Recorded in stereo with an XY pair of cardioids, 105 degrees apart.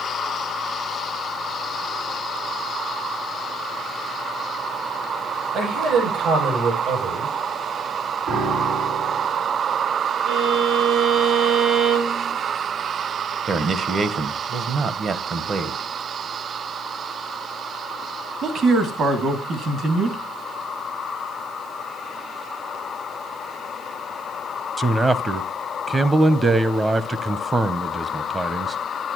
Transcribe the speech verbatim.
I had in common with others their initiation was not yet complete. Look here, Spargo, he continued. Soon after, Campbell and Day arrived to confirm the dismal tidings.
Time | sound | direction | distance
5.5 | a man speaking | 65° right | 8.5 m
8.3 | a piano | 70° right | 4 m
10.2 | a violin | 70° right | 7 m
13.5 | a man speaking | 45° right | 1.2 m
18.4 | a man speaking | 60° right | 2.5 m
24.8 | a man speaking | 25° right | 0.9 m